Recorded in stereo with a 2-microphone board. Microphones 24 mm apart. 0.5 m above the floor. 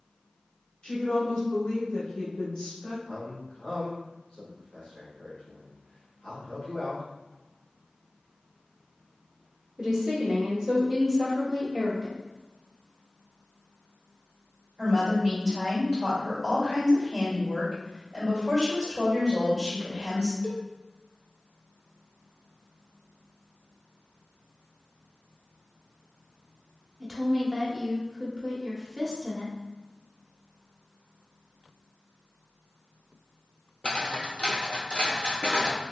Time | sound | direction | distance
0.8 | a woman speaking | 40° left (ahead or behind) | 1.2 m
3.1 | a man speaking | 35° left (ahead or behind) | 1.4 m
9.8 | a woman speaking | 25° right (ahead or behind) | 1.0 m
14.8 | a woman speaking | 25° right (ahead or behind) | 2.0 m
20.4 | a cowbell | 40° left (ahead or behind) | 0.6 m
27.0 | a woman speaking | 20° right (ahead or behind) | 0.8 m
33.8 | footsteps | 40° left (ahead or behind) | 0.6 m